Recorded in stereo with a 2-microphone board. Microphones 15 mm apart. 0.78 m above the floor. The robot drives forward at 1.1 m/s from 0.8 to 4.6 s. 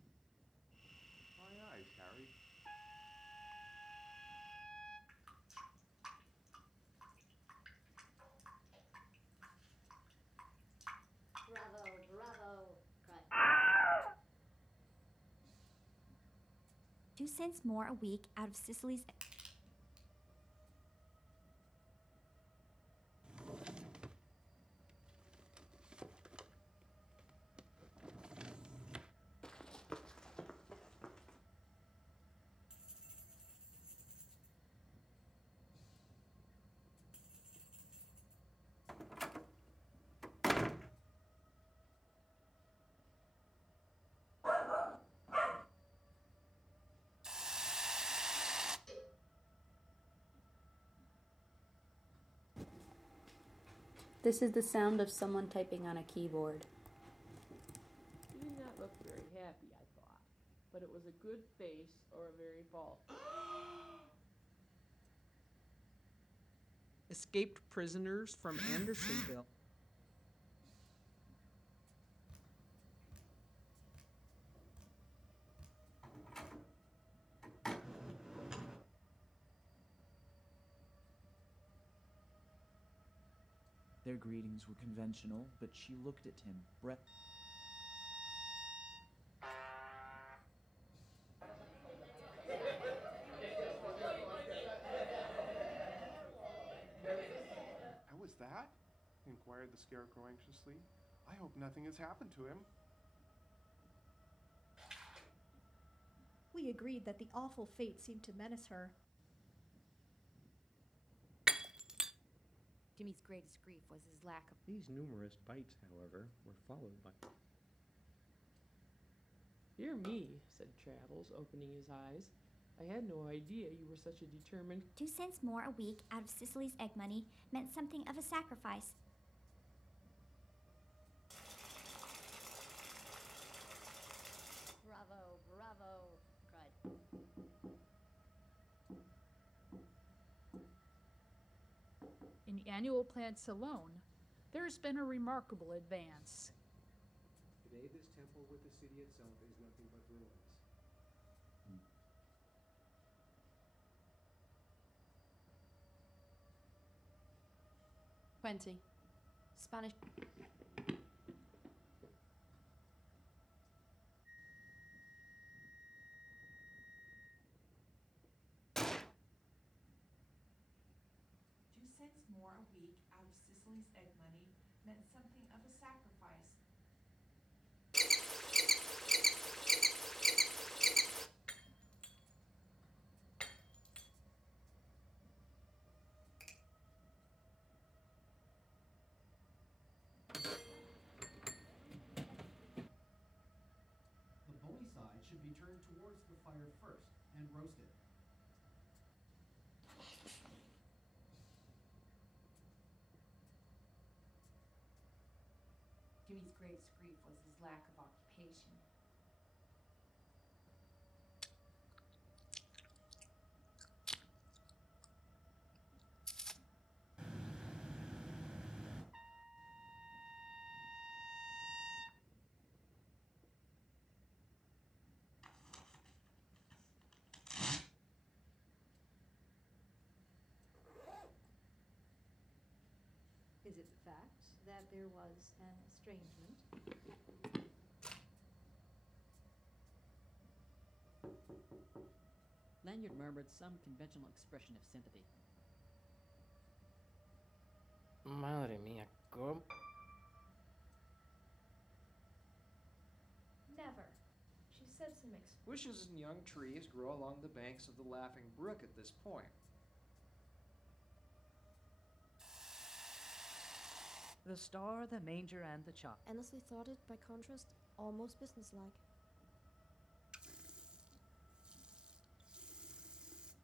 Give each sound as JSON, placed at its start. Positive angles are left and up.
{"t": 1.4, "sound": "a man speaking", "side_deg": -50, "distance_m": 1.6}
{"t": 2.6, "sound": "a trumpet", "side_deg": 75, "distance_m": 1.4}
{"t": 5.1, "sound": "a running tap", "side_deg": -30, "distance_m": 6.0}
{"t": 11.5, "sound": "a woman speaking", "side_deg": -15, "distance_m": 3.5}
{"t": 13.3, "sound": "a scream", "side_deg": 55, "distance_m": 1.1}
{"t": 17.2, "sound": "a woman speaking", "side_deg": 5, "distance_m": 0.5}
{"t": 19.2, "sound": "crushing", "side_deg": -70, "distance_m": 3.0}
{"t": 23.2, "sound": "a drawer", "side_deg": -70, "distance_m": 0.7}
{"t": 29.4, "sound": "running footsteps", "side_deg": 45, "distance_m": 1.2}
{"t": 32.7, "sound": "keys jangling", "side_deg": -45, "distance_m": 5.5}
{"t": 38.9, "sound": "a door slam", "side_deg": 5, "distance_m": 1.0}
{"t": 44.4, "sound": "a shout", "side_deg": 25, "distance_m": 0.8}
{"t": 47.2, "sound": "a hiss", "side_deg": -35, "distance_m": 0.8}
{"t": 48.9, "sound": "a cowbell", "side_deg": 25, "distance_m": 6.5}
{"t": 52.6, "sound": "typing on a keyboard", "side_deg": -5, "distance_m": 0.6}
{"t": 58.3, "sound": "a woman speaking", "side_deg": 55, "distance_m": 1.0}
{"t": 63.1, "sound": "a gasp", "side_deg": -25, "distance_m": 4.0}
{"t": 67.1, "sound": "a woman speaking", "side_deg": 15, "distance_m": 0.5}
{"t": 68.4, "sound": "a phone buzzing", "side_deg": 65, "distance_m": 0.8}
{"t": 72.3, "sound": "dripping", "side_deg": -65, "distance_m": 3.0}
{"t": 76.0, "sound": "a door slam", "side_deg": 25, "distance_m": 5.0}
{"t": 77.8, "sound": "a bell", "side_deg": -35, "distance_m": 6.0}
{"t": 84.0, "sound": "a man speaking", "side_deg": -5, "distance_m": 0.6}
{"t": 87.1, "sound": "a violin", "side_deg": -65, "distance_m": 1.8}
{"t": 89.4, "sound": "a buzzer", "side_deg": -15, "distance_m": 2.5}
{"t": 91.4, "sound": "laughter", "side_deg": -55, "distance_m": 3.5}
{"t": 98.1, "sound": "a man speaking", "side_deg": -70, "distance_m": 1.5}
{"t": 104.8, "sound": "a splash", "side_deg": -40, "distance_m": 7.5}
{"t": 106.5, "sound": "a woman speaking", "side_deg": 35, "distance_m": 1.1}
{"t": 111.5, "sound": "breaking glass", "side_deg": -40, "distance_m": 0.8}
{"t": 113.0, "sound": "a woman speaking", "side_deg": -15, "distance_m": 0.7}
{"t": 114.7, "sound": "a man speaking", "side_deg": 40, "distance_m": 0.6}
{"t": 117.2, "sound": "chopping", "side_deg": -10, "distance_m": 3.5}
{"t": 119.8, "sound": "a woman speaking", "side_deg": -35, "distance_m": 0.9}
{"t": 125.0, "sound": "a woman speaking", "side_deg": 10, "distance_m": 0.9}
{"t": 131.3, "sound": "boiling", "side_deg": 5, "distance_m": 2.5}
{"t": 134.8, "sound": "a woman speaking", "side_deg": 55, "distance_m": 1.4}
{"t": 136.8, "sound": "knocking", "side_deg": -45, "distance_m": 8.0}
{"t": 142.5, "sound": "a woman speaking", "side_deg": 15, "distance_m": 0.7}
{"t": 147.6, "sound": "a man speaking", "side_deg": -70, "distance_m": 2.5}
{"t": 151.6, "sound": "breathing", "side_deg": -35, "distance_m": 7.0}
{"t": 158.4, "sound": "a woman speaking", "side_deg": 20, "distance_m": 1.0}
{"t": 160.0, "sound": "running footsteps", "side_deg": -30, "distance_m": 1.1}
{"t": 164.2, "sound": "a flute", "side_deg": -45, "distance_m": 0.9}
{"t": 168.8, "sound": "a gunshot", "side_deg": 25, "distance_m": 0.8}
{"t": 171.7, "sound": "a woman speaking", "side_deg": -30, "distance_m": 7.0}
{"t": 177.9, "sound": "an alarm", "side_deg": 15, "distance_m": 1.3}
{"t": 181.5, "sound": "breaking glass", "side_deg": 80, "distance_m": 2.0}
{"t": 186.4, "sound": "a finger snap", "side_deg": 15, "distance_m": 6.0}
{"t": 190.3, "sound": "a bell", "side_deg": -15, "distance_m": 0.7}
{"t": 194.4, "sound": "a man speaking", "side_deg": -30, "distance_m": 7.5}
{"t": 199.8, "sound": "a sneeze", "side_deg": 0, "distance_m": 0.9}
{"t": 206.3, "sound": "a woman speaking", "side_deg": 10, "distance_m": 6.0}
{"t": 211.4, "sound": "chewing", "side_deg": 35, "distance_m": 0.8}
{"t": 217.2, "sound": "a hiss", "side_deg": -70, "distance_m": 5.5}
{"t": 219.1, "sound": "a trumpet", "side_deg": -50, "distance_m": 1.3}
{"t": 225.4, "sound": "tearing paper", "side_deg": 40, "distance_m": 4.5}
{"t": 230.7, "sound": "a zipper", "side_deg": 20, "distance_m": 1.5}
{"t": 233.6, "sound": "a woman speaking", "side_deg": -65, "distance_m": 2.0}
{"t": 236.7, "sound": "running footsteps", "side_deg": 20, "distance_m": 0.8}
{"t": 238.0, "sound": "a crack", "side_deg": 60, "distance_m": 3.5}
{"t": 241.2, "sound": "knocking", "side_deg": -55, "distance_m": 5.0}
{"t": 242.8, "sound": "a man speaking", "side_deg": -40, "distance_m": 0.7}
{"t": 248.2, "sound": "a cough", "side_deg": -35, "distance_m": 0.7}
{"t": 249.7, "sound": "a piano", "side_deg": -25, "distance_m": 3.0}
{"t": 253.7, "sound": "a woman speaking", "side_deg": -55, "distance_m": 3.5}
{"t": 255.7, "sound": "a man speaking", "side_deg": 55, "distance_m": 1.8}
{"t": 262.4, "sound": "a hiss", "side_deg": -30, "distance_m": 0.7}
{"t": 264.4, "sound": "a man speaking", "side_deg": 50, "distance_m": 0.6}
{"t": 266.3, "sound": "a woman speaking", "side_deg": -5, "distance_m": 0.8}
{"t": 270.3, "sound": "a running tap", "side_deg": -70, "distance_m": 0.9}